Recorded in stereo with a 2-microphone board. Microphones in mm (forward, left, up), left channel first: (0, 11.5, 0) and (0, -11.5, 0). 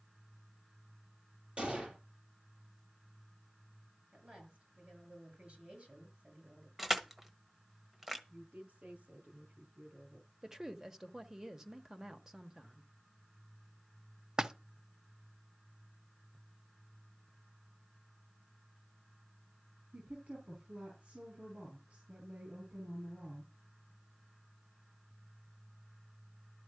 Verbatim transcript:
At last, we get a little appreciation, said the oldest. You did say so, Dmitri Fyodorov. The truth as to what he is may come out sometime. He picked up a flat silver box that lay open on the wall.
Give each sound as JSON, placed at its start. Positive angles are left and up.
{"t": 1.6, "sound": "a gunshot", "side_deg": -45, "distance_m": 5.0}
{"t": 4.1, "sound": "a woman speaking", "side_deg": -50, "distance_m": 6.5}
{"t": 6.8, "sound": "crushing", "side_deg": -15, "distance_m": 1.4}
{"t": 8.3, "sound": "a woman speaking", "side_deg": -80, "distance_m": 9.5}
{"t": 10.4, "sound": "a woman speaking", "side_deg": -20, "distance_m": 1.1}
{"t": 14.4, "sound": "a splash", "side_deg": -30, "distance_m": 0.7}
{"t": 19.9, "sound": "a woman speaking", "side_deg": -70, "distance_m": 4.0}